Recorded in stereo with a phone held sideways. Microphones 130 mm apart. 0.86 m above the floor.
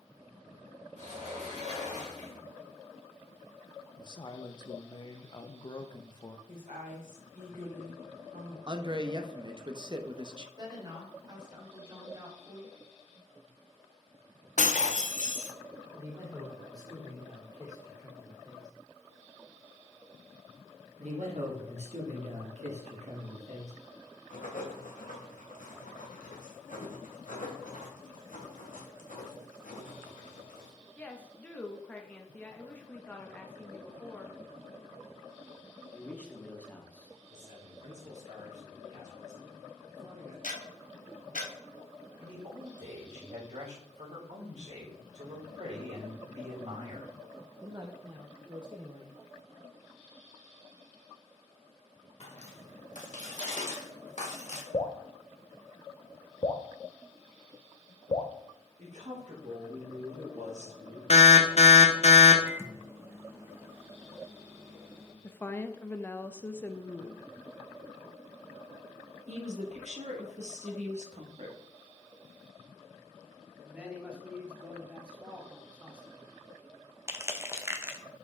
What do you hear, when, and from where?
1.0 s a sliding door: 65° right (ahead or behind), 2.5 m
4.0 s a woman speaking: 35° left (ahead or behind), 0.6 m
6.5 s a woman speaking: 75° right (ahead or behind), 3 m
8.7 s a man speaking: 35° right (ahead or behind), 0.7 m
10.6 s a woman speaking: 35° right (ahead or behind), 3 m
14.6 s breaking glass: 70° left (ahead or behind), 0.6 m
16.0 s a man speaking: 25° right (ahead or behind), 2.5 m
21.0 s a man speaking: 60° right (ahead or behind), 1.8 m
24.3 s writing: 80° left, 1.8 m
31.0 s a woman speaking: 15° left (ahead or behind), 1.2 m
35.9 s a man speaking: 10° left (ahead or behind), 1.5 m
37.3 s a man speaking: 65° right (ahead or behind), 3 m
40.4 s ticking: 80° left, 1.4 m
42.2 s a man speaking: 70° right (ahead or behind), 4 m
47.6 s a man speaking: 35° right (ahead or behind), 0.6 m
52.2 s footsteps: 60° left (ahead or behind), 2 m
54.7 s dripping: 45° left (ahead or behind), 0.8 m
58.8 s a man speaking: 65° right (ahead or behind), 2.5 m
61.1 s an alarm: 55° left (ahead or behind), 1.0 m
62.5 s a microwave: 20° right (ahead or behind), 0.7 m
65.2 s a woman speaking: 15° left (ahead or behind), 0.6 m
69.3 s a woman speaking: 60° right (ahead or behind), 1.5 m
73.6 s a man speaking: 10° right (ahead or behind), 2 m
77.1 s crushing: 20° right (ahead or behind), 0.6 m